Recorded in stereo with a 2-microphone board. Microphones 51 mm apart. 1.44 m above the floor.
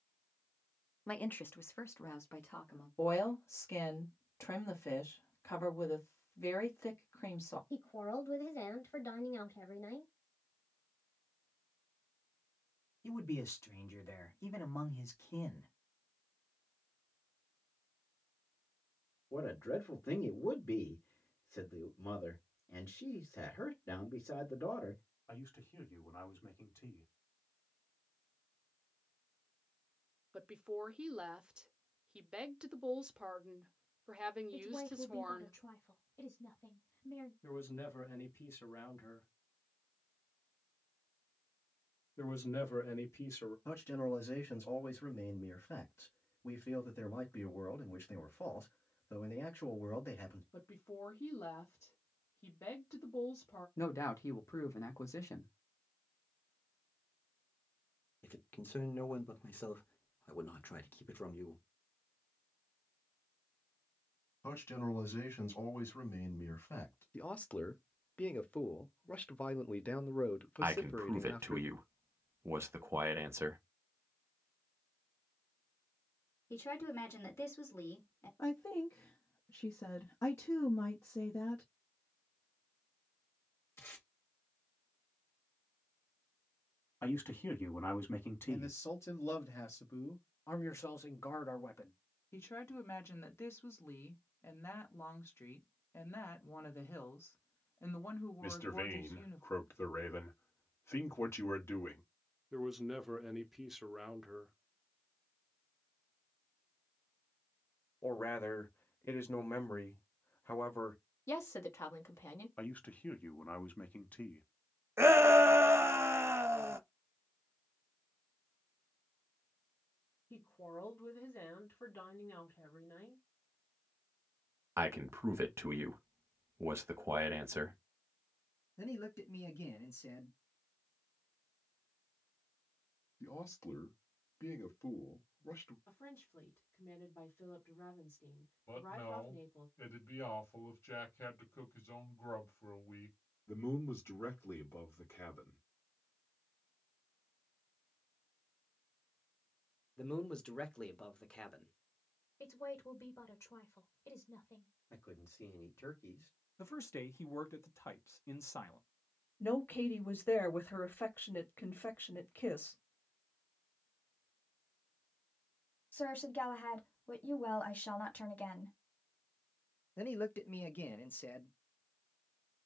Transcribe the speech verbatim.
My interest was first roused by Takuma. Boil, skin, trim the fish, cover with a th- very thick cream sauce. He quarreled with his aunt for dining out every night. He would be a stranger there, even among his kin. What a dreadful thing it would be, said the mother, and she sat her down beside the daughter. I used to hear you when I was making tea. But before he left, he begged the bull's pardon for having its used his horn. Be but a trifle. It is nothing. Mary. There was never any peace around her. There was never any peace around. Such generalizations always remain mere facts. We feel that there might be a world in which they were false, though in the actual world they happened. But before he left, he begged the bull's pardon. No doubt he will prove an acquisition. If it concerned no one but myself, I would not try to keep it from you. Such generalizations always remain mere fact. The ostler, being a fool, rushed violently down the road, vociferating. I can prove it after... to you, was the quiet answer. He tried to imagine that this was Lee. I think, she said, I too might say that. I used to hear you when I was making tea. And the Sultan loved Hassebu. Arm yourselves and guard our weapon. He tried to imagine that this was Lee, and that Longstreet, and that one of the hills, and the one who wore Mister a gorgeous Vane, uniform. Croaked the raven, think what you are doing. There was never any peace around her. Or rather, it is no memory. However... Yes, said the traveling companion. I used to hear you when I was making tea. He quarreled with his aunt for dining out every night. I can prove it to you, was the quiet answer. Then he looked at me again and said, The ostler, being a fool, rushed to... A French fleet, commanded by Philip de Ravenstein, but arrived no, off Naples. It'd be awful if Jack had to cook his own grub for a week. The moon was directly above the cabin. The moon was directly above the cabin. Its weight will be but a trifle. It is nothing. I couldn't see any turkeys. The first day he worked at the types, in silence. No Katie was there with her affectionate, confectionate kiss. Sir, said Galahad, wit you well I shall not turn again. Then he looked at me again and said,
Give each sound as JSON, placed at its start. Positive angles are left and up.
{"t": 1.1, "sound": "a woman speaking", "side_deg": 25, "distance_m": 0.6}
{"t": 3.0, "sound": "a woman speaking", "side_deg": 70, "distance_m": 1.1}
{"t": 7.7, "sound": "a woman speaking", "side_deg": 70, "distance_m": 1.4}
{"t": 13.0, "sound": "a man speaking", "side_deg": 75, "distance_m": 1.4}
{"t": 19.3, "sound": "a man speaking", "side_deg": 75, "distance_m": 1.5}
{"t": 25.3, "sound": "a man speaking", "side_deg": 75, "distance_m": 1.8}
{"t": 30.3, "sound": "a woman speaking", "side_deg": -20, "distance_m": 0.5}
{"t": 34.5, "sound": "a woman speaking", "side_deg": 75, "distance_m": 1.5}
{"t": 37.4, "sound": "a man speaking", "side_deg": 60, "distance_m": 1.3}
{"t": 42.2, "sound": "a man speaking", "side_deg": 80, "distance_m": 1.3}
{"t": 43.6, "sound": "a man speaking", "side_deg": 60, "distance_m": 1.7}
{"t": 50.5, "sound": "a woman speaking", "side_deg": 90, "distance_m": 1.0}
{"t": 53.8, "sound": "a man speaking", "side_deg": 75, "distance_m": 0.9}
{"t": 58.2, "sound": "a man speaking", "side_deg": 40, "distance_m": 0.9}
{"t": 64.4, "sound": "a man speaking", "side_deg": 60, "distance_m": 1.9}
{"t": 67.1, "sound": "a man speaking", "side_deg": 30, "distance_m": 0.6}
{"t": 70.6, "sound": "a man speaking", "side_deg": -65, "distance_m": 0.6}
{"t": 76.5, "sound": "a woman speaking", "side_deg": 70, "distance_m": 1.6}
{"t": 78.4, "sound": "a woman speaking", "side_deg": 70, "distance_m": 0.8}
{"t": 83.8, "sound": "tape being pulled", "side_deg": 60, "distance_m": 1.5}
{"t": 87.0, "sound": "a man speaking", "side_deg": 55, "distance_m": 1.7}
{"t": 88.5, "sound": "a man speaking", "side_deg": 70, "distance_m": 1.1}
{"t": 90.5, "sound": "a man speaking", "side_deg": 65, "distance_m": 0.8}
{"t": 92.3, "sound": "a woman speaking", "side_deg": 55, "distance_m": 1.0}
{"t": 98.4, "sound": "a man speaking", "side_deg": 65, "distance_m": 1.0}
{"t": 102.5, "sound": "a man speaking", "side_deg": -5, "distance_m": 0.6}
{"t": 108.0, "sound": "a man speaking", "side_deg": 55, "distance_m": 0.9}
{"t": 111.3, "sound": "a woman speaking", "side_deg": 70, "distance_m": 1.1}
{"t": 112.6, "sound": "a man speaking", "side_deg": 30, "distance_m": 0.6}
{"t": 115.0, "sound": "a shout", "side_deg": -55, "distance_m": 0.6}
{"t": 120.3, "sound": "a woman speaking", "side_deg": 60, "distance_m": 1.8}
{"t": 124.8, "sound": "a man speaking", "side_deg": -55, "distance_m": 0.6}
{"t": 128.8, "sound": "a man speaking", "side_deg": 75, "distance_m": 2.0}
{"t": 133.2, "sound": "a man speaking", "side_deg": 75, "distance_m": 0.9}
{"t": 135.9, "sound": "a woman speaking", "side_deg": 70, "distance_m": 1.6}
{"t": 138.7, "sound": "a man speaking", "side_deg": 65, "distance_m": 1.8}
{"t": 143.5, "sound": "a man speaking", "side_deg": 75, "distance_m": 1.6}
{"t": 150.0, "sound": "a man speaking", "side_deg": 20, "distance_m": 0.8}
{"t": 152.4, "sound": "a woman speaking", "side_deg": 70, "distance_m": 1.1}
{"t": 154.9, "sound": "a man speaking", "side_deg": 70, "distance_m": 1.5}
{"t": 156.6, "sound": "a man speaking", "side_deg": 60, "distance_m": 0.7}
{"t": 159.4, "sound": "a woman speaking", "side_deg": 40, "distance_m": 0.8}
{"t": 165.9, "sound": "a woman speaking", "side_deg": 35, "distance_m": 1.2}
{"t": 170.0, "sound": "a man speaking", "side_deg": 45, "distance_m": 0.5}